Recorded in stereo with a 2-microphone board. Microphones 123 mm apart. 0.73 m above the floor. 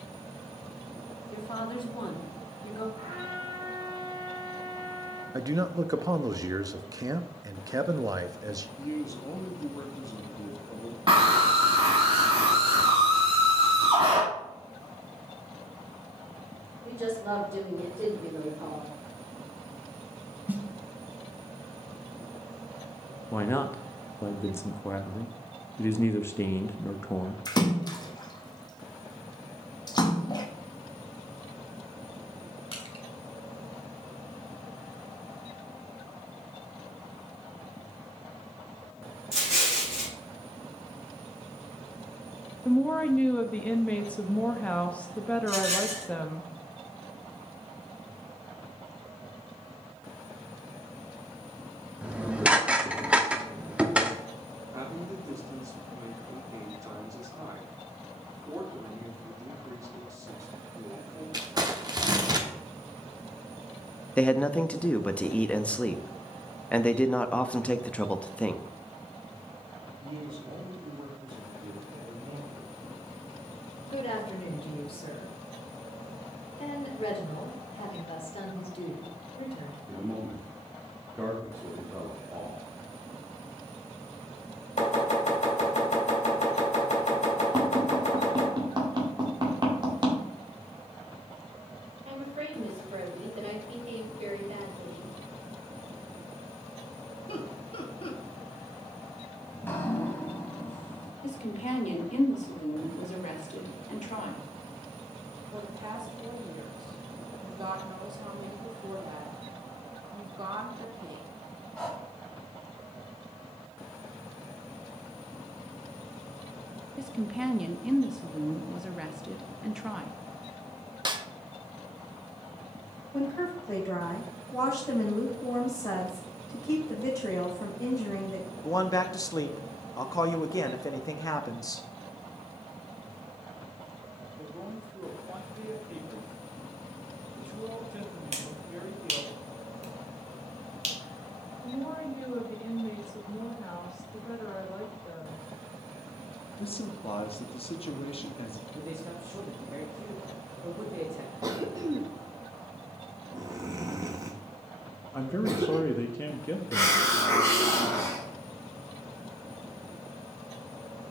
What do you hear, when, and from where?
1.3 s a woman speaking: 40° left (ahead or behind), 1.2 m
3.0 s a trumpet: 40° right (ahead or behind), 4 m
5.3 s a man speaking: 30° right (ahead or behind), 0.5 m
8.8 s a man speaking: 25° left (ahead or behind), 1.0 m
11.1 s a scream: 45° right (ahead or behind), 1.5 m
16.8 s a woman speaking: 20° right (ahead or behind), 3 m
20.5 s a snare drum: 15° right (ahead or behind), 0.6 m
23.3 s a man speaking: 20° left (ahead or behind), 0.6 m
27.4 s a splash: 35° left (ahead or behind), 0.7 m
32.7 s crushing: 50° left (ahead or behind), 1.8 m
39.3 s an explosion: 5° right (ahead or behind), 4.5 m
42.6 s a woman speaking: 10° left (ahead or behind), 0.7 m
45.4 s a rattle: 65° right (ahead or behind), 2 m
52.0 s dishes clattering: 10° right (ahead or behind), 0.7 m
54.7 s a man speaking: 25° right (ahead or behind), 2 m
61.3 s crumpling: 35° right (ahead or behind), 0.9 m
64.2 s a man speaking: 10° left (ahead or behind), 0.5 m
70.0 s a man speaking: 40° right (ahead or behind), 3 m
73.8 s a woman speaking: 50° left (ahead or behind), 1.9 m
79.9 s a man speaking: 20° right (ahead or behind), 1.8 m
84.8 s chopping: 65° left (ahead or behind), 3 m
87.5 s tapping: 40° right (ahead or behind), 1.9 m
92.0 s a woman speaking: 65° right (ahead or behind), 4 m
97.3 s laughter: 45° left (ahead or behind), 1.3 m
99.5 s dripping: 15° left (ahead or behind), 1.2 m
101.2 s a woman speaking: 75° left (ahead or behind), 2.0 m
105.5 s a woman speaking: 35° right (ahead or behind), 1.9 m
111.8 s breathing: 5° left (ahead or behind), 1.8 m
117.0 s a woman speaking: 5° right (ahead or behind), 0.6 m
121.0 s a snare drum: 40° right (ahead or behind), 0.6 m
123.1 s a woman speaking: 30° left (ahead or behind), 3.5 m
128.6 s a man speaking: 30° left (ahead or behind), 0.7 m
134.4 s a man speaking: 15° right (ahead or behind), 1.2 m
138.3 s a finger snap: 65° right (ahead or behind), 1.4 m
141.6 s a woman speaking: 25° left (ahead or behind), 2.0 m
146.6 s a man speaking: 50° left (ahead or behind), 0.8 m
148.7 s a man speaking: 20° right (ahead or behind), 1.0 m
151.4 s a cough: 30° right (ahead or behind), 0.6 m
155.1 s a man speaking: 20° left (ahead or behind), 0.7 m
156.7 s a hiss: 25° left (ahead or behind), 1.8 m